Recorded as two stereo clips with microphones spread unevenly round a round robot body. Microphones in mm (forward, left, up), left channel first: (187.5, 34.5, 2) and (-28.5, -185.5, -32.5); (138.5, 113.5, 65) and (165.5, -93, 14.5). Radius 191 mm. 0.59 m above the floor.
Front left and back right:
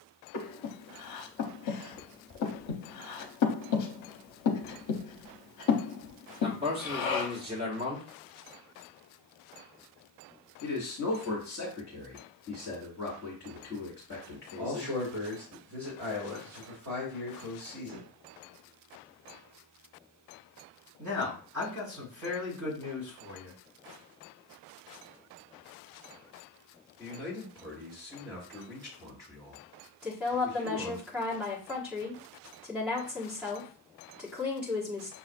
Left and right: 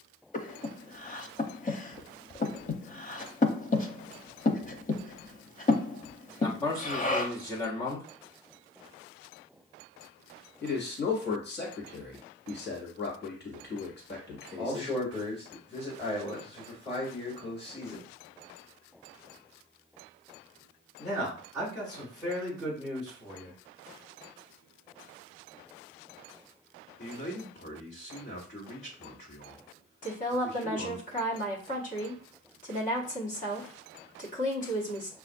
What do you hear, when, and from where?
0.3 s breathing: 35° left, 0.8 m
6.4 s a man speaking: 175° right, 0.7 m
10.6 s a man speaking: 90° left, 1.3 m
14.6 s a man speaking: 175° right, 2.5 m
21.0 s a man speaking: 160° right, 3 m
27.0 s a man speaking: 150° left, 1.5 m
30.0 s a woman speaking: 150° left, 1.0 m